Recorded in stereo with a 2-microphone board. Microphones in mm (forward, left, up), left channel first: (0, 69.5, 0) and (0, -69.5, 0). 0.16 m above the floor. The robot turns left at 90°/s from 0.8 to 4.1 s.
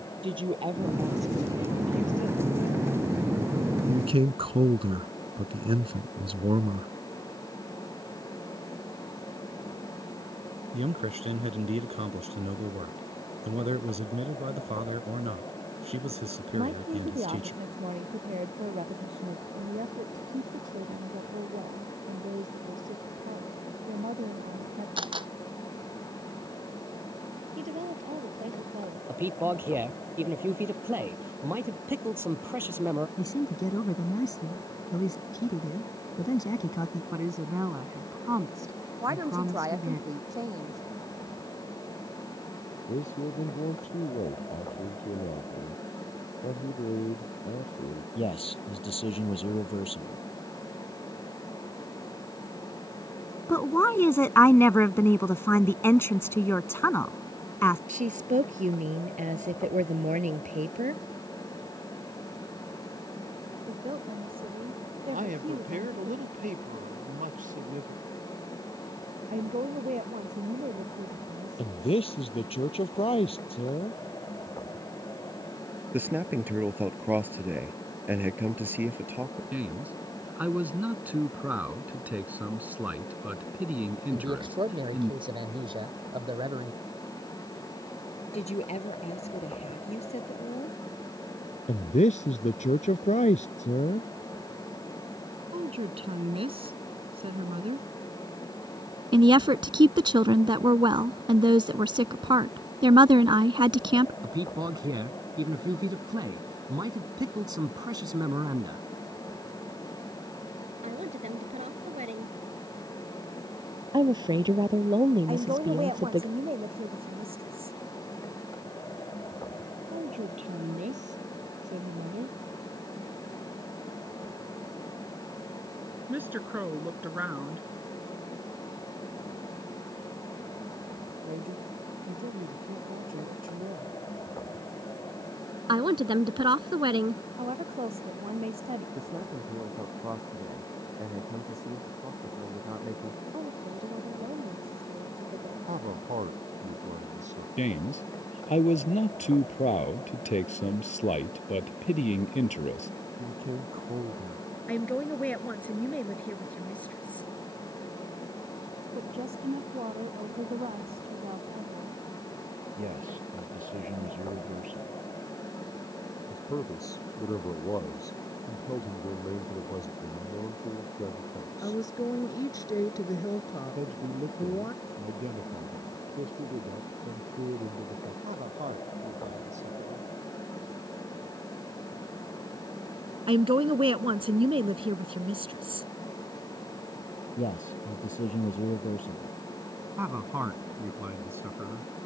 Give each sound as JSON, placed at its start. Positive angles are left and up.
{"t": 0.2, "sound": "a woman speaking", "azimuth_deg": -140}
{"t": 3.9, "sound": "a man speaking", "side_deg": -45}
{"t": 10.7, "sound": "a man speaking", "side_deg": -45}
{"t": 16.5, "sound": "a woman speaking", "side_deg": -50}
{"t": 19.6, "sound": "a woman speaking", "side_deg": -65}
{"t": 25.0, "sound": "a camera shutter", "side_deg": -35}
{"t": 27.6, "sound": "a woman speaking", "side_deg": -60}
{"t": 29.1, "sound": "a man speaking", "side_deg": -15}
{"t": 33.2, "sound": "a man speaking", "side_deg": 25}
{"t": 37.1, "sound": "a woman speaking", "side_deg": -25}
{"t": 39.0, "sound": "a woman speaking", "side_deg": -25}
{"t": 42.9, "sound": "a man speaking", "side_deg": 65}
{"t": 48.1, "sound": "a man speaking", "side_deg": 45}
{"t": 53.5, "sound": "a woman speaking", "side_deg": 15}
{"t": 57.9, "sound": "a woman speaking", "side_deg": -65}
{"t": 63.7, "sound": "a woman speaking", "side_deg": -40}
{"t": 65.1, "sound": "a man speaking", "side_deg": -70}
{"t": 69.3, "sound": "a woman speaking", "side_deg": -55}
{"t": 71.6, "sound": "a man speaking", "side_deg": 45}
{"t": 75.9, "sound": "a man speaking", "side_deg": -15}
{"t": 79.5, "sound": "a man speaking", "side_deg": -10}
{"t": 84.1, "sound": "a man speaking", "side_deg": -35}
{"t": 88.3, "sound": "a woman speaking", "side_deg": 50}
{"t": 91.7, "sound": "a man speaking", "side_deg": 60}
{"t": 95.5, "sound": "a woman speaking", "side_deg": -45}
{"t": 99.1, "sound": "a woman speaking", "side_deg": -35}
{"t": 104.2, "sound": "a man speaking", "side_deg": -30}
{"t": 110.8, "sound": "a woman speaking", "side_deg": -55}
{"t": 113.9, "sound": "a woman speaking", "side_deg": -30}
{"t": 115.3, "sound": "a woman speaking", "side_deg": -40}
{"t": 119.9, "sound": "a woman speaking", "side_deg": -60}
{"t": 126.1, "sound": "a woman speaking", "side_deg": -15}
{"t": 131.2, "sound": "a man speaking", "side_deg": -80}
{"t": 135.7, "sound": "a woman speaking", "side_deg": -35}
{"t": 137.4, "sound": "a woman speaking", "side_deg": -45}
{"t": 138.9, "sound": "a man speaking", "side_deg": -20}
{"t": 143.3, "sound": "a woman speaking", "side_deg": -40}
{"t": 145.7, "sound": "a man speaking", "side_deg": -60}
{"t": 147.6, "sound": "a man speaking", "side_deg": 55}
{"t": 153.2, "sound": "a man speaking", "side_deg": -35}
{"t": 154.7, "sound": "a woman speaking", "side_deg": 10}
{"t": 158.9, "sound": "a woman speaking", "side_deg": -45}
{"t": 162.8, "sound": "a man speaking", "side_deg": -70}
{"t": 166.3, "sound": "a man speaking", "side_deg": 25}
{"t": 171.6, "sound": "a woman speaking", "side_deg": 25}
{"t": 173.8, "sound": "a man speaking", "side_deg": -50}
{"t": 178.2, "sound": "a man speaking", "side_deg": -55}
{"t": 183.3, "sound": "a woman speaking", "side_deg": -40}
{"t": 187.4, "sound": "a man speaking", "side_deg": 65}
{"t": 190.0, "sound": "a man speaking", "side_deg": -15}